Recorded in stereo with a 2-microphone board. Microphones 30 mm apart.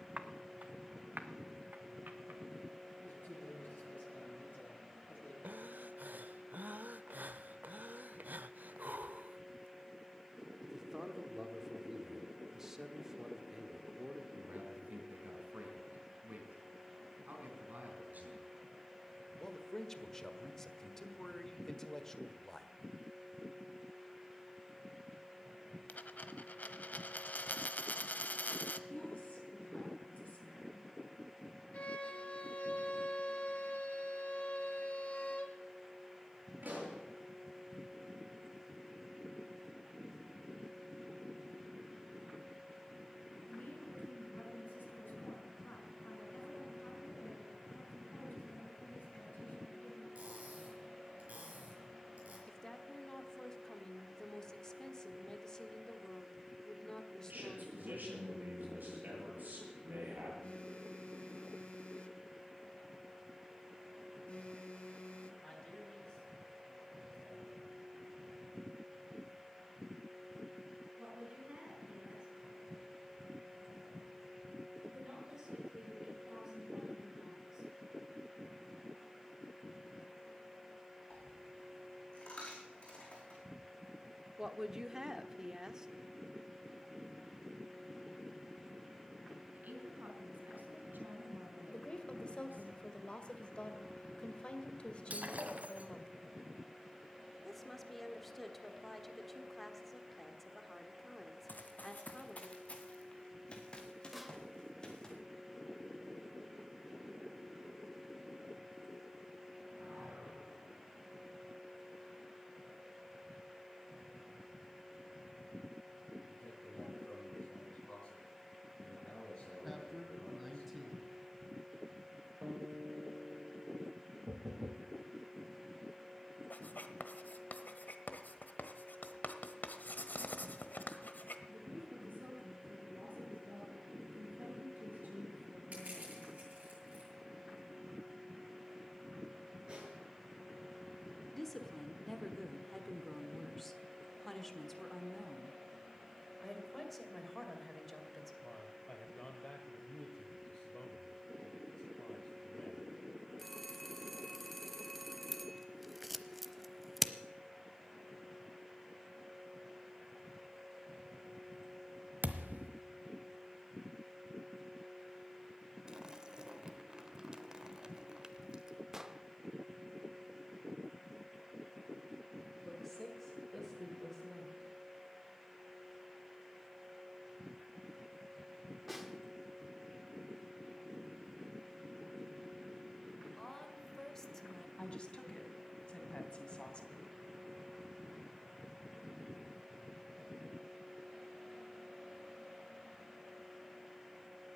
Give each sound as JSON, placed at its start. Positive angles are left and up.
{"t": 0.2, "sound": "footsteps", "side_deg": -30, "distance_m": 1.3}
{"t": 3.0, "sound": "a man speaking", "side_deg": 80, "distance_m": 9.0}
{"t": 5.4, "sound": "breathing", "side_deg": -70, "distance_m": 0.5}
{"t": 10.6, "sound": "a man speaking", "side_deg": -15, "distance_m": 1.4}
{"t": 14.3, "sound": "a man speaking", "side_deg": -60, "distance_m": 4.5}
{"t": 19.4, "sound": "a man speaking", "side_deg": 15, "distance_m": 1.4}
{"t": 25.9, "sound": "a dropped coin", "side_deg": 60, "distance_m": 0.9}
{"t": 28.9, "sound": "a woman speaking", "side_deg": 55, "distance_m": 6.5}
{"t": 31.7, "sound": "a violin", "side_deg": 45, "distance_m": 1.7}
{"t": 36.6, "sound": "a pop", "side_deg": -70, "distance_m": 8.0}
{"t": 43.5, "sound": "a woman speaking", "side_deg": 80, "distance_m": 5.5}
{"t": 50.1, "sound": "cutlery clinking", "side_deg": -50, "distance_m": 6.0}
{"t": 52.5, "sound": "a woman speaking", "side_deg": 20, "distance_m": 1.2}
{"t": 57.2, "sound": "a man speaking", "side_deg": -65, "distance_m": 9.0}
{"t": 60.4, "sound": "a phone buzzing", "side_deg": 40, "distance_m": 1.0}
{"t": 65.4, "sound": "a man speaking", "side_deg": 35, "distance_m": 3.5}
{"t": 71.0, "sound": "a woman speaking", "side_deg": -30, "distance_m": 5.5}
{"t": 74.9, "sound": "a woman speaking", "side_deg": -20, "distance_m": 8.0}
{"t": 81.1, "sound": "a dropped coin", "side_deg": 35, "distance_m": 5.0}
{"t": 84.4, "sound": "a woman speaking", "side_deg": -20, "distance_m": 0.8}
{"t": 89.5, "sound": "a woman speaking", "side_deg": -70, "distance_m": 4.0}
{"t": 91.7, "sound": "a woman speaking", "side_deg": 35, "distance_m": 1.6}
{"t": 95.1, "sound": "breaking glass", "side_deg": -55, "distance_m": 1.8}
{"t": 97.4, "sound": "a woman speaking", "side_deg": 5, "distance_m": 1.2}
{"t": 101.5, "sound": "running footsteps", "side_deg": 65, "distance_m": 1.2}
{"t": 104.1, "sound": "a snare drum", "side_deg": 0, "distance_m": 1.6}
{"t": 109.7, "sound": "a whoosh", "side_deg": -70, "distance_m": 7.5}
{"t": 116.2, "sound": "a man speaking", "side_deg": 55, "distance_m": 5.5}
{"t": 119.6, "sound": "a man speaking", "side_deg": 5, "distance_m": 2.5}
{"t": 122.4, "sound": "a guitar", "side_deg": -35, "distance_m": 1.7}
{"t": 124.3, "sound": "knocking", "side_deg": -60, "distance_m": 1.2}
{"t": 126.5, "sound": "writing", "side_deg": 65, "distance_m": 1.2}
{"t": 131.5, "sound": "a woman speaking", "side_deg": -65, "distance_m": 7.5}
{"t": 135.7, "sound": "crushing", "side_deg": -50, "distance_m": 9.5}
{"t": 139.7, "sound": "a snare drum", "side_deg": -35, "distance_m": 7.0}
{"t": 141.3, "sound": "a woman speaking", "side_deg": 5, "distance_m": 1.1}
{"t": 146.4, "sound": "a woman speaking", "side_deg": 5, "distance_m": 2.5}
{"t": 148.4, "sound": "a man speaking", "side_deg": 35, "distance_m": 1.6}
{"t": 153.4, "sound": "a phone ringing", "side_deg": 5, "distance_m": 1.5}
{"t": 155.3, "sound": "scissors", "side_deg": 0, "distance_m": 0.7}
{"t": 162.2, "sound": "a thud", "side_deg": -75, "distance_m": 1.0}
{"t": 165.8, "sound": "a splash", "side_deg": -25, "distance_m": 1.1}
{"t": 168.9, "sound": "an explosion", "side_deg": -15, "distance_m": 0.5}
{"t": 172.7, "sound": "a woman speaking", "side_deg": 10, "distance_m": 2.0}
{"t": 178.9, "sound": "a snare drum", "side_deg": -5, "distance_m": 1.1}
{"t": 183.4, "sound": "a woman speaking", "side_deg": 15, "distance_m": 1.8}
{"t": 184.8, "sound": "a woman speaking", "side_deg": 35, "distance_m": 2.5}